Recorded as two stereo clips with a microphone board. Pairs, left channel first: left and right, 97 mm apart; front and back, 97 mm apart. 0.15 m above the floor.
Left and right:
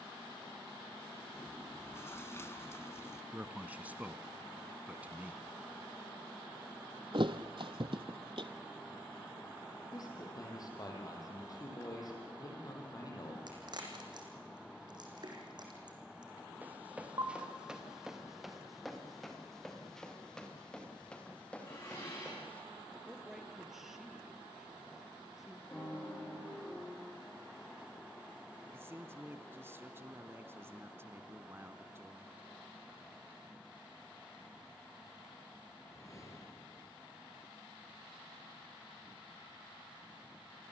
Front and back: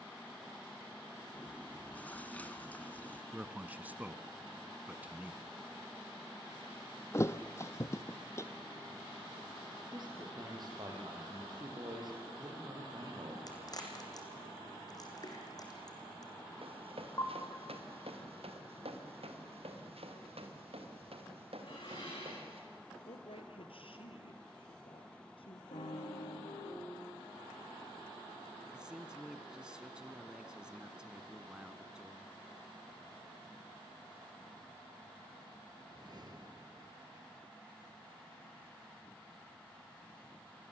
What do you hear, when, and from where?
1.3 s chewing: 60° left, 1.5 m
3.3 s a man speaking: 135° right, 1.1 m
7.1 s a thud: 60° right, 0.9 m
9.9 s a man speaking: 135° left, 7 m
13.5 s a crack: 50° right, 4 m
16.6 s running footsteps: 160° right, 3 m; by 22.6 s 165° left, 5.5 m
21.6 s dishes clattering: 30° left, 9 m
23.1 s a woman speaking: 5° right, 3 m
25.7 s a piano: 15° left, 8 m
28.7 s a man speaking: 110° right, 1.2 m
35.7 s a whoosh: 145° left, 2.5 m